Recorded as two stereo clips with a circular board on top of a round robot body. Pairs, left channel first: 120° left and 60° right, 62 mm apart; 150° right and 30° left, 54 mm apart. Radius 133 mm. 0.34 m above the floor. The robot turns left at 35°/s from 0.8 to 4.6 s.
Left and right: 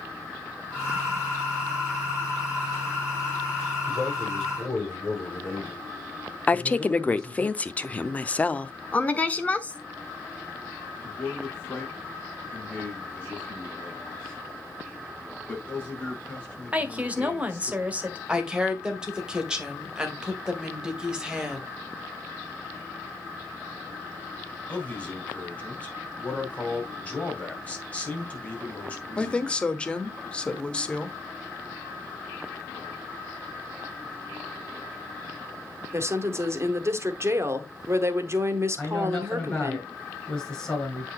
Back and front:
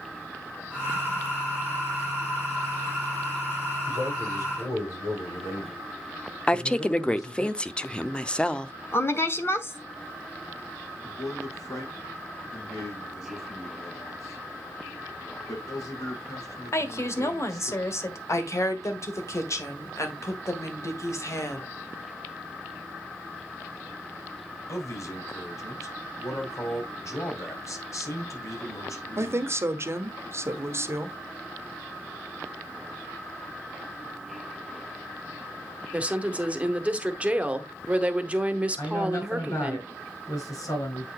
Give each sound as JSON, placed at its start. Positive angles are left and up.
{"t": 3.9, "sound": "a man speaking", "azimuth_deg": -140, "distance_m": 6.5}
{"t": 6.5, "sound": "a woman speaking", "azimuth_deg": 160, "distance_m": 0.9}
{"t": 8.9, "sound": "a woman speaking", "azimuth_deg": 180, "distance_m": 1.5}
{"t": 11.0, "sound": "a man speaking", "azimuth_deg": 180, "distance_m": 5.0}
{"t": 16.7, "sound": "a woman speaking", "azimuth_deg": -125, "distance_m": 1.8}
{"t": 18.3, "sound": "a woman speaking", "azimuth_deg": -135, "distance_m": 2.5}
{"t": 24.7, "sound": "a man speaking", "azimuth_deg": -175, "distance_m": 3.5}
{"t": 29.2, "sound": "a woman speaking", "azimuth_deg": 50, "distance_m": 1.4}
{"t": 35.9, "sound": "a woman speaking", "azimuth_deg": -30, "distance_m": 1.5}
{"t": 38.8, "sound": "a woman speaking", "azimuth_deg": -165, "distance_m": 5.5}